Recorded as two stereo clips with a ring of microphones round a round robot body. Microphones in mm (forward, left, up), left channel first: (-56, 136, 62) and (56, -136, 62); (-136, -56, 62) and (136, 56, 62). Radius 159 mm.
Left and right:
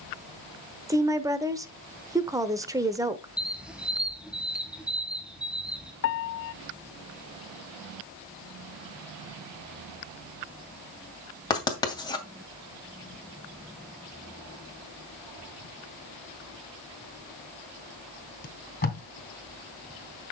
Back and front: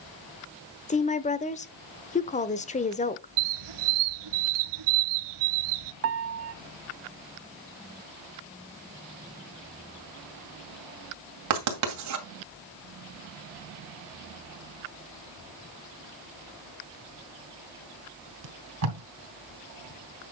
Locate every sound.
0.9 s a woman speaking: 130° right, 1.0 m
3.4 s a squeak: 20° left, 0.7 m
6.0 s a piano: 65° left, 0.8 m
11.5 s writing: 35° left, 2.5 m
18.4 s tape being pulled: 55° left, 2.5 m